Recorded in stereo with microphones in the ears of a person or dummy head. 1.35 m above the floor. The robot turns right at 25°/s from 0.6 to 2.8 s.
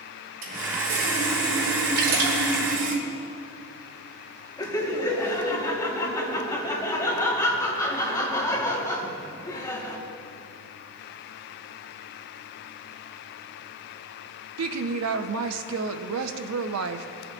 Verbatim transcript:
She can eat out of my skillet the rest of her life.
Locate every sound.
0.4 s sawing: 140° right, 3.5 m; by 3.0 s 85° right, 3.5 m
1.9 s a splash: 55° right (ahead or behind), 4 m; by 2.6 s 70° right (ahead or behind), 4 m
4.6 s laughter: 20° left (ahead or behind), 1.3 m
14.6 s a woman speaking: 80° right, 0.7 m